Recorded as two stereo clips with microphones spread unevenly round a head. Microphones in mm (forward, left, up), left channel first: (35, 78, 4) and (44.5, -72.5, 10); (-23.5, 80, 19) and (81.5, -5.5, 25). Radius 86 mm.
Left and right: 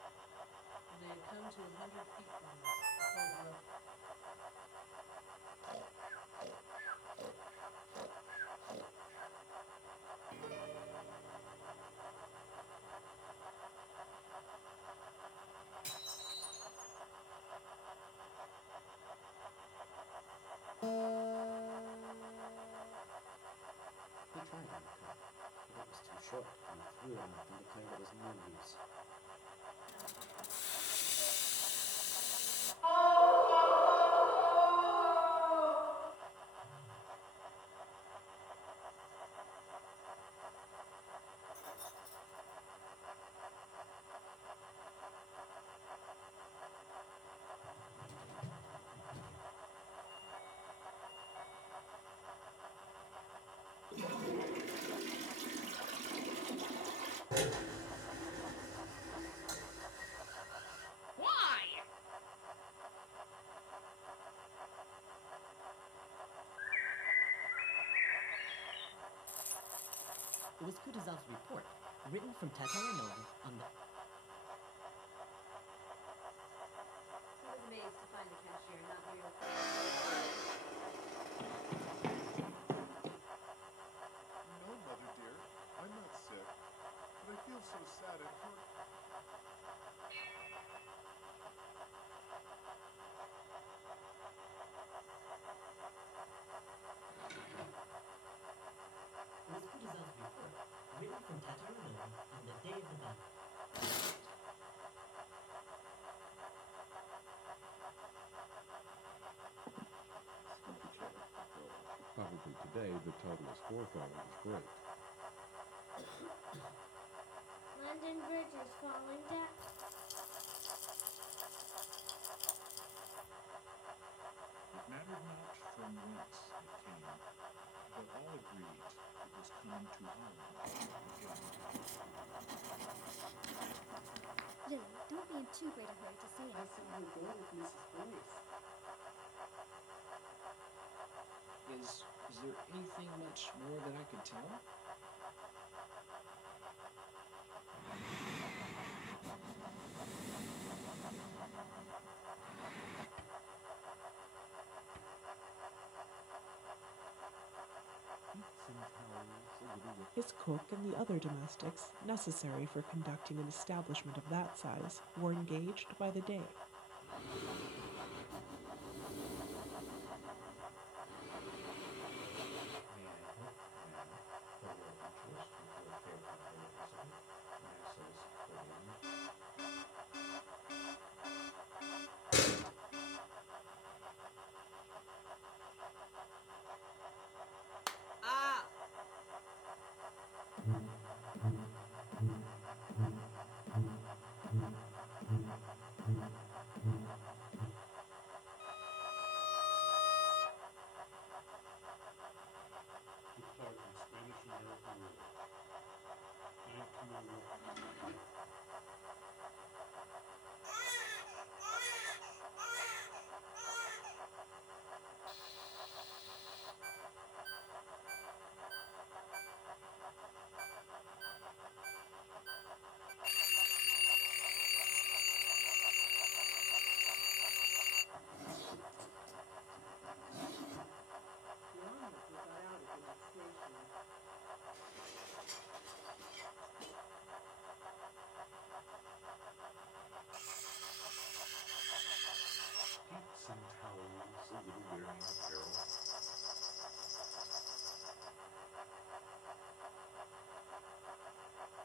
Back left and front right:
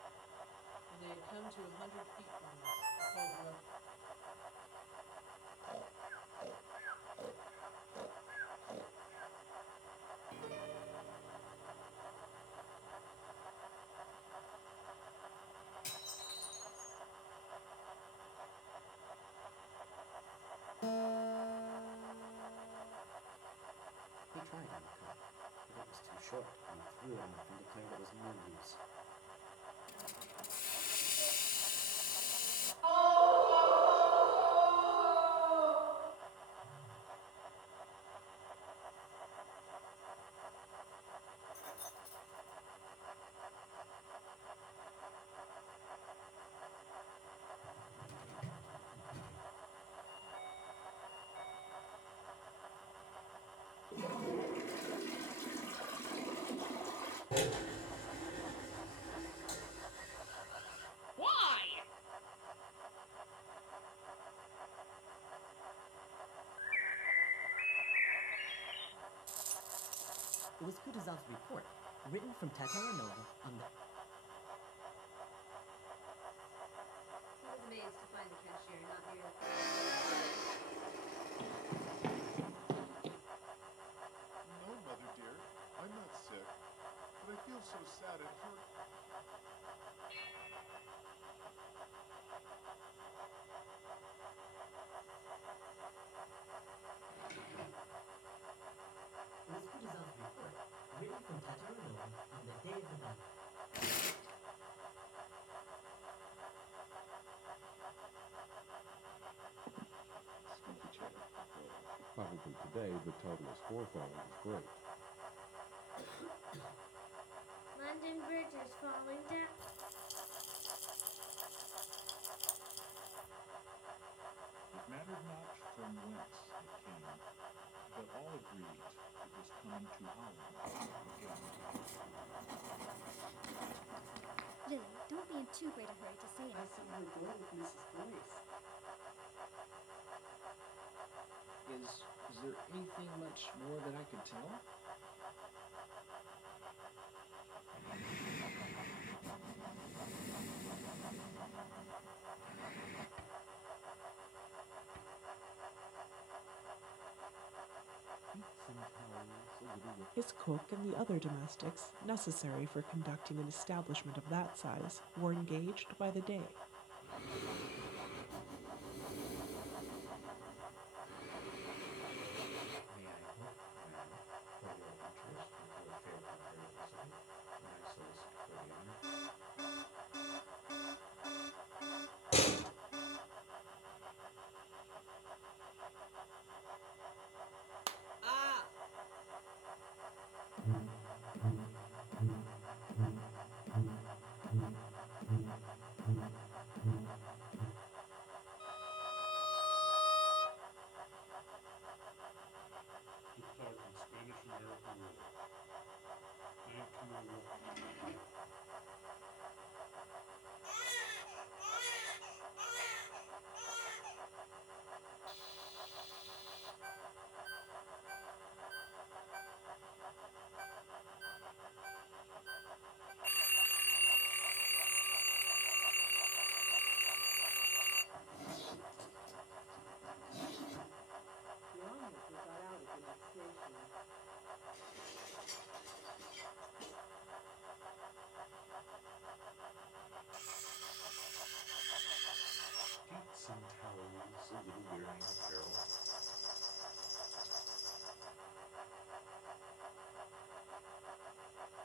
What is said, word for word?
When they had come to a hundred feet from us, I called Ruff. He tried on the cup, but it was too short, and he threw it off and declared it was no use. It was Kutuzov's report, written from Tataranova on the... I was amazed to find the cashier not here. No, Mother dear, I'm not sick, but I feel so sad and hurt. It was Kutuzov's report, written from Tataranova on the day of the battle. Probably today the total is four thousand break. London Bridge is falling down. It mattered not from whence it came, but all agreed it was coming to Holland. Lily, don't be in too great a hurry to say it. I saw her go with Missus Boyce. Is, is there anything much more that I could tell? His cook and the other domestics necessary for conducting an establishment of that size were engaged by the day.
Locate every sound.
0.9 s a woman speaking: 100° left, 3.5 m
2.6 s a ringtone: 90° right, 0.8 m
5.6 s snoring: 115° right, 1.4 m
10.3 s a piano: 65° right, 0.7 m
15.8 s dishes clattering: 170° right, 6.5 m
20.8 s a guitar: 155° left, 1.7 m
24.3 s a man speaking: 30° left, 2 m
29.9 s a hiss: 125° left, 0.9 m
32.8 s a scream: 15° left, 3 m
36.6 s a phone buzzing: 175° right, 6.5 m
41.5 s keys jangling: 165° left, 7.5 m
47.6 s a cupboard door: 160° left, 4.5 m
50.0 s a chime: 175° left, 4 m
53.9 s a toilet flushing: 140° right, 1.8 m
57.3 s a drill: 155° right, 4.5 m
61.2 s a shout: 100° left, 1.1 m
66.6 s a bird: 110° left, 1.1 m
69.3 s a rattle: 15° left, 0.5 m
70.6 s a man speaking: 155° right, 1.0 m
72.6 s a squeak: 170° right, 0.6 m
77.4 s a woman speaking: 170° left, 4.5 m
79.4 s a drill: straight behind, 6 m
81.4 s footsteps: 170° left, 1.3 m; by 83.2 s 30° right, 1.5 m
84.4 s a man speaking: 25° left, 1.5 m
90.1 s a bell: 160° right, 6 m
97.1 s a drawer: 175° right, 3 m
99.5 s a man speaking: 145° right, 5 m
103.7 s tearing paper: 155° left, 1.5 m
109.7 s a squeak: 15° right, 0.7 m
112.2 s a man speaking: 105° right, 0.6 m
116.0 s a cough: 160° left, 6 m
117.8 s singing: 155° left, 1.6 m
119.6 s a pop: 95° left, 2 m
124.7 s a man speaking: 120° right, 1.1 m
130.6 s writing: 110° right, 1.5 m
134.7 s a woman speaking: 50° right, 0.6 m
136.5 s a woman speaking: 145° left, 2.5 m
141.7 s a man speaking: 140° right, 1.6 m
147.7 s breathing: 175° right, 0.6 m
153.2 s a drawer: 60° right, 1.6 m
158.3 s a man speaking: 155° right, 0.6 m
160.2 s a woman speaking: 60° right, 0.6 m
167.0 s breathing: 160° left, 6.5 m
172.9 s a man speaking: 150° left, 4.5 m
179.0 s an alarm: 75° left, 3 m
182.3 s a door slam: 95° left, 2 m
187.9 s a scream: 5° left, 1.7 m
190.6 s an alarm: 140° left, 5 m
198.6 s a violin: 90° left, 1.0 m
203.4 s a man speaking: 145° left, 2.5 m
207.5 s a drawer: 120° left, 4.5 m
210.6 s a baby crying: 160° right, 5 m
215.3 s frying: 100° left, 3 m
216.8 s a ringtone: 120° right, 0.8 m
223.2 s a phone ringing: 65° left, 0.6 m
228.1 s a zipper: 165° right, 6 m
231.7 s a woman speaking: 135° right, 1.8 m
234.7 s dishes clattering: 170° right, 6 m
240.3 s cutlery clinking: 75° right, 1.3 m
243.1 s a man speaking: 175° left, 3.5 m
245.2 s a bell: 95° left, 3.5 m